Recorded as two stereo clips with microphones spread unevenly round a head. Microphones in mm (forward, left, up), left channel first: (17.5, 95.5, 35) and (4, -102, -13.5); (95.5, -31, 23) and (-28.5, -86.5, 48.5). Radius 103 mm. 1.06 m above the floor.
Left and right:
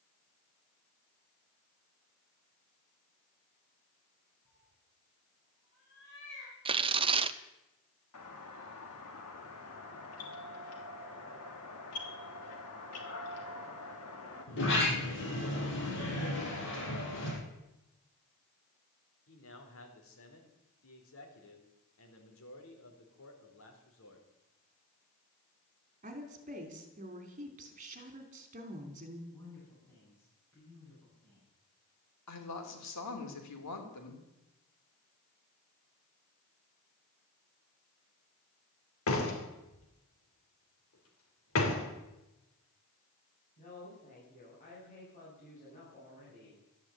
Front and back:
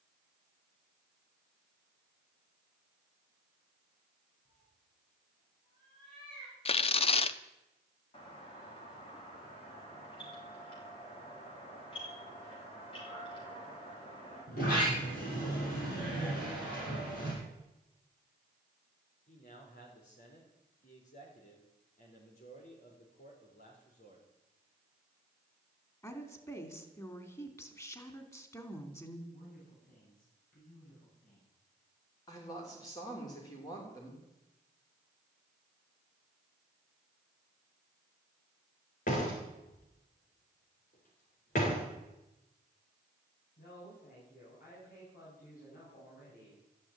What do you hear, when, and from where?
4.5 s a cat meowing: 60° left, 6 m; by 6.5 s 65° left, 7 m
6.7 s tearing paper: 25° right, 0.7 m
8.1 s a doorbell: 80° left, 3 m
14.5 s a sliding door: 60° left, 6 m
19.3 s a man speaking: 60° left, 4 m
26.0 s a woman speaking: 40° right, 3 m
29.3 s a man speaking: 10° left, 8 m
32.3 s a woman speaking: 95° left, 3.5 m
39.1 s a door slam: 70° left, 3 m
43.6 s a woman speaking: 30° left, 8 m